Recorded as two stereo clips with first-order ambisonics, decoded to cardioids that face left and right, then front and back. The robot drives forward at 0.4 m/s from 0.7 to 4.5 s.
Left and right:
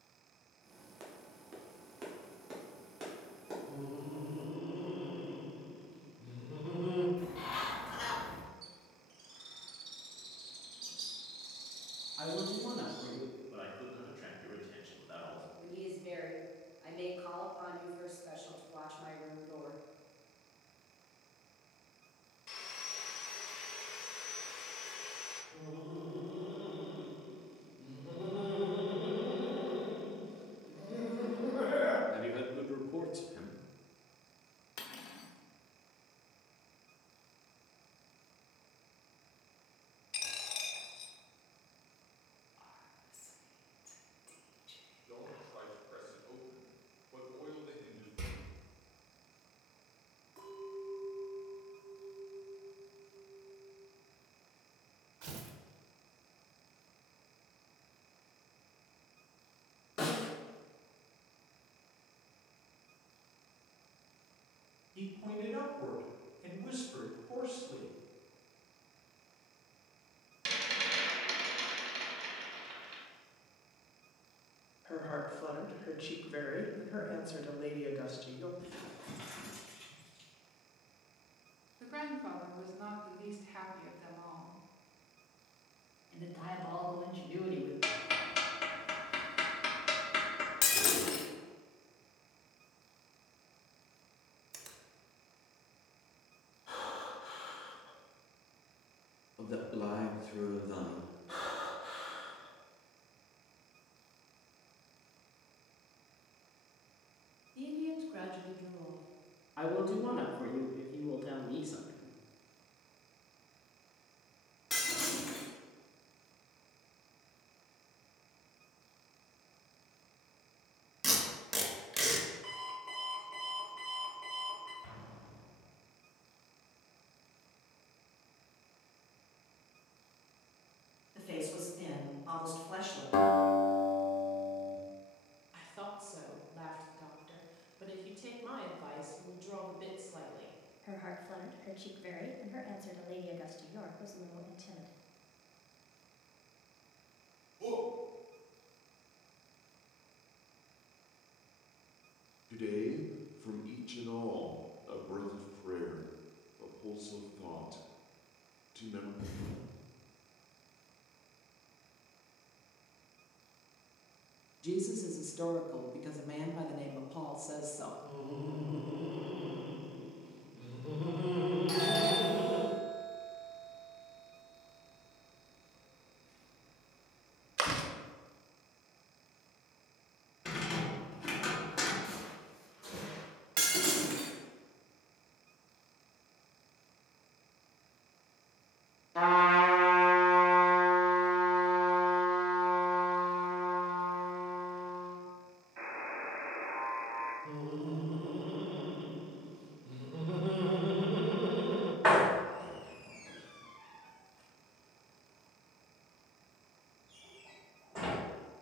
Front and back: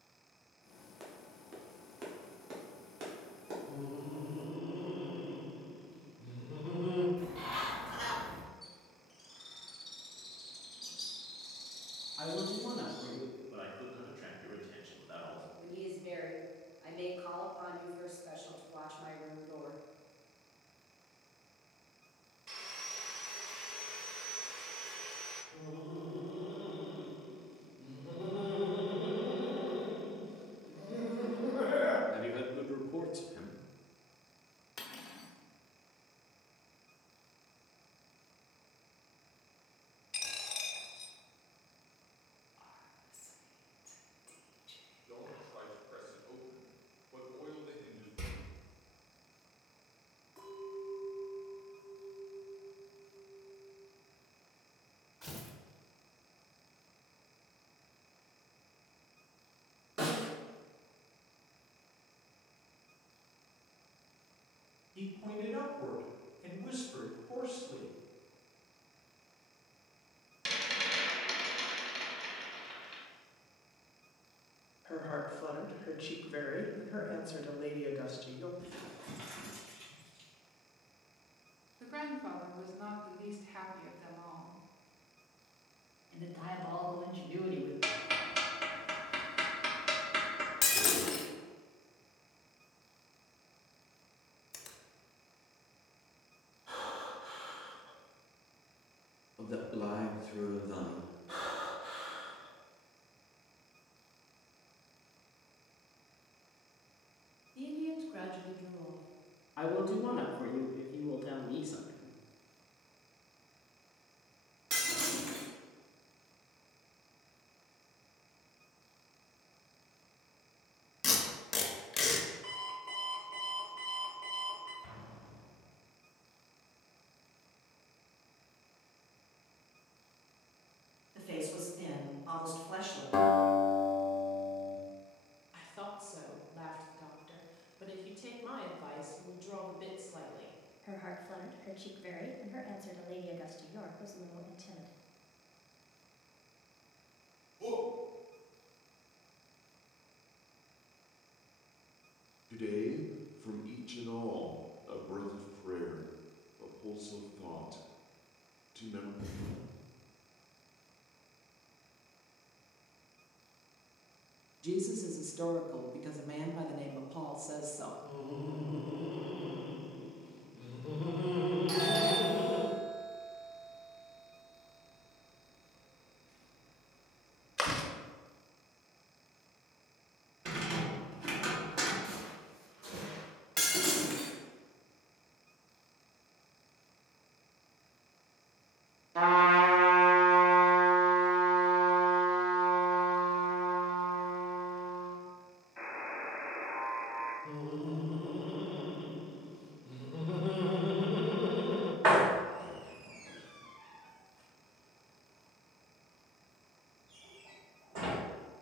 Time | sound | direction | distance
1.0 | a clap | 105° right | 0.8 m
3.7 | laughter | 20° left | 1.2 m
7.2 | a bird | 140° left | 1.1 m
8.6 | a bird | 100° right | 1.0 m
12.2 | a woman speaking | 95° right | 1.4 m
13.5 | a man speaking | 165° right | 0.7 m
15.6 | a woman speaking | 160° right | 1.4 m
22.5 | sawing | 125° left | 0.5 m
25.5 | laughter | 65° left | 0.8 m
32.1 | a man speaking | 45° left | 0.5 m
34.8 | cutlery clinking | 70° left | 0.6 m
40.1 | a dropped coin | 70° left | 0.8 m
42.6 | whispering | 60° left | 1.0 m
45.1 | a man speaking | 145° right | 1.8 m
48.2 | a door slam | 135° right | 1.3 m
50.4 | a clink | 115° right | 1.9 m
55.2 | tearing paper | 100° right | 0.7 m
60.0 | a snare drum | 130° left | 2.0 m
65.0 | a man speaking | 120° right | 1.9 m
70.5 | a rattle | 120° right | 1.0 m
74.8 | a woman speaking | 45° left | 0.7 m
78.6 | crumpling | 175° left | 1.7 m
81.8 | a woman speaking | 130° right | 0.8 m
86.1 | a man speaking | 145° left | 1.4 m
87.8 | ticking | 135° left | 0.9 m
90.6 | breaking glass | 65° left | 0.7 m
94.5 | a finger snap | 50° right | 0.6 m
96.7 | breathing | 125° left | 0.9 m
99.4 | a man speaking | 85° left | 0.8 m
101.3 | breathing | 175° right | 1.1 m
107.5 | a woman speaking | 120° right | 1.3 m
109.6 | a woman speaking | 5° right | 0.8 m
114.7 | breaking glass | 175° left | 1.7 m
121.0 | tape being pulled | 40° right | 0.6 m
122.4 | an alarm clock | 175° right | 1.3 m
124.8 | an explosion | 105° left | 1.2 m
131.2 | a man speaking | straight behind | 1.9 m
133.1 | a guitar | 80° left | 0.6 m
135.5 | a woman speaking | 105° right | 0.8 m
140.8 | a woman speaking | 65° left | 0.6 m
147.6 | a shout | 115° right | 1.1 m
152.5 | a man speaking | 80° left | 0.8 m
159.2 | a thud | 100° left | 0.9 m
164.6 | a woman speaking | 165° left | 0.6 m
168.0 | laughter | 5° left | 0.6 m
171.7 | a doorbell | 165° left | 1.0 m
177.6 | chewing | 95° right | 0.6 m
180.4 | a rattle | 160° left | 0.8 m
182.0 | footsteps | straight behind | 1.1 m
183.6 | breaking glass | 110° right | 1.2 m
189.2 | a trumpet | 175° left | 1.0 m
195.8 | a buzzer | 100° right | 1.2 m
197.4 | laughter | 75° right | 0.5 m
202.0 | a door slam | 160° right | 1.6 m